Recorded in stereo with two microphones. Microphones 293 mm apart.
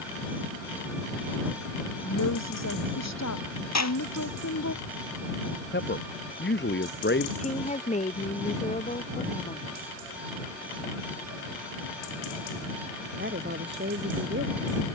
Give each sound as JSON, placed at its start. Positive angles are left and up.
{"t": 2.0, "sound": "a woman speaking", "side_deg": 65}
{"t": 3.8, "sound": "a clap", "side_deg": 65}
{"t": 5.7, "sound": "a man speaking", "side_deg": 35}
{"t": 7.4, "sound": "a woman speaking", "side_deg": 25}
{"t": 13.2, "sound": "a woman speaking", "side_deg": -40}